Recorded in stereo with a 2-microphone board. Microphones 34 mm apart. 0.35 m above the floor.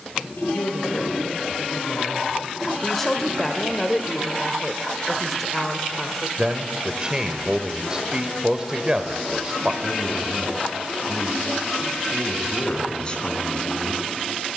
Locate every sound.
0.4 s a man speaking: 65° left (ahead or behind), 8 m; by 2.5 s 55° left (ahead or behind), 7.5 m
2.8 s a woman speaking: 10° left (ahead or behind), 1.0 m
6.4 s a man speaking: 25° right (ahead or behind), 1.1 m
9.8 s a man speaking: 25° left (ahead or behind), 4 m